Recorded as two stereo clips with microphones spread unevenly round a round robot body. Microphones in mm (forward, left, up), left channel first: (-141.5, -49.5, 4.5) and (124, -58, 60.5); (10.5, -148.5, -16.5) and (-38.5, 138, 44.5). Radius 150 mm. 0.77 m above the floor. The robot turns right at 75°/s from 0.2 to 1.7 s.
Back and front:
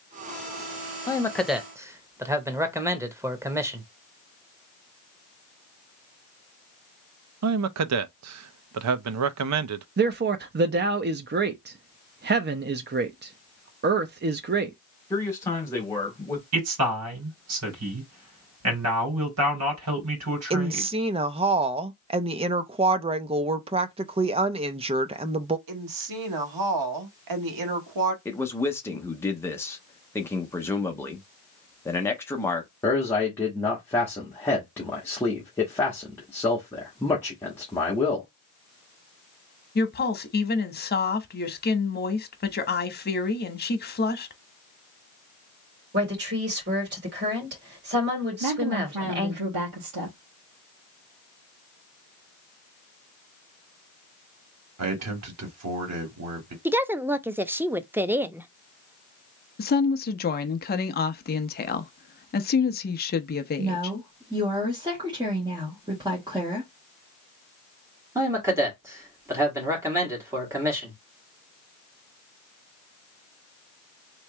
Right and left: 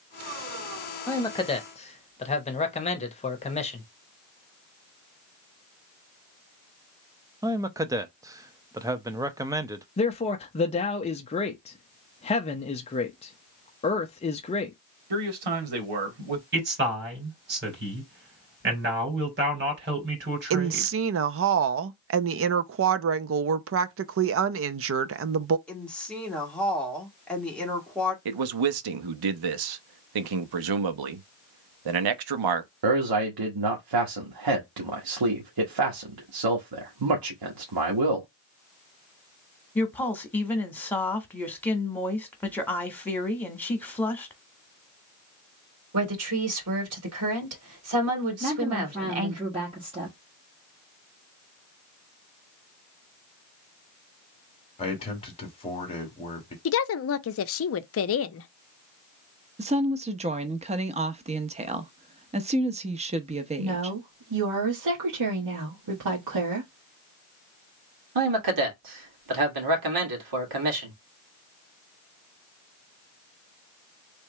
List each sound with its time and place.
1.1 s a man speaking: 140° right, 1.0 m; by 3.9 s 95° right, 1.0 m
7.4 s a man speaking: 10° left, 0.6 m
10.0 s a man speaking: 50° right, 0.5 m
15.1 s a man speaking: 100° left, 1.7 m
16.5 s a man speaking: 40° left, 2.5 m
20.5 s a woman speaking: 70° left, 0.5 m
25.7 s a woman speaking: 5° left, 1.4 m
28.2 s a man speaking: 105° left, 0.8 m
32.8 s a man speaking: 105° left, 1.2 m
39.8 s a woman speaking: 155° right, 1.3 m
45.9 s a woman speaking: 55° left, 2.5 m
48.4 s a woman speaking: 25° left, 1.5 m
54.8 s a man speaking: 20° right, 1.8 m
56.6 s a woman speaking: 90° right, 0.6 m
59.6 s a woman speaking: 175° left, 0.7 m
63.6 s a woman speaking: 80° left, 1.6 m
68.2 s a man speaking: 85° left, 2 m